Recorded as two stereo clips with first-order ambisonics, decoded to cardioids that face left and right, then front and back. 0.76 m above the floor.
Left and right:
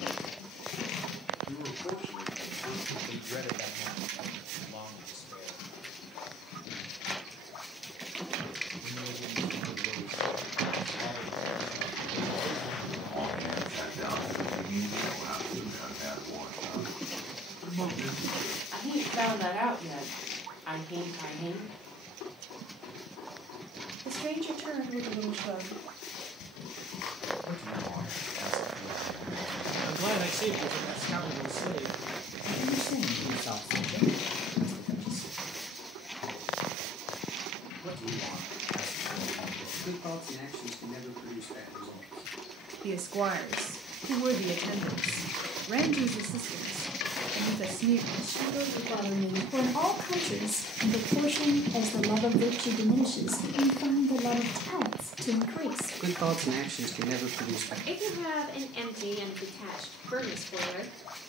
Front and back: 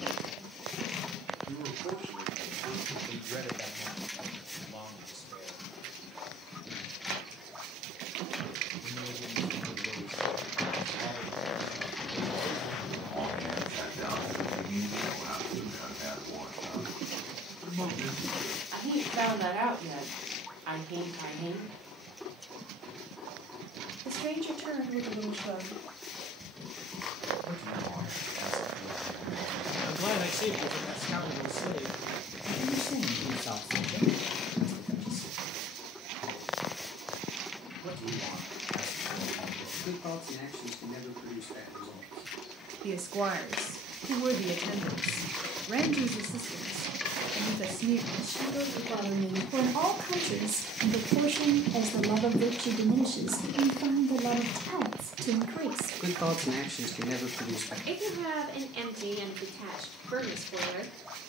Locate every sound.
1.5 s a man speaking: 145° left, 1.5 m
3.1 s a man speaking: 100° left, 0.9 m
8.8 s a man speaking: 110° left, 2.5 m
13.1 s a man speaking: 110° right, 1.3 m
18.7 s a woman speaking: 170° left, 1.5 m
24.1 s a woman speaking: 140° right, 1.0 m
27.4 s a man speaking: 100° left, 2.0 m
29.8 s a man speaking: 45° right, 0.5 m
32.5 s a man speaking: 65° left, 0.6 m
37.8 s a man speaking: 175° right, 1.3 m
39.8 s a man speaking: 40° left, 1.2 m
42.8 s a woman speaking: 125° right, 0.6 m
48.1 s a woman speaking: 110° left, 2 m
49.5 s a woman speaking: 155° left, 0.8 m
56.0 s a man speaking: 100° right, 0.6 m
57.9 s a woman speaking: 145° left, 1.5 m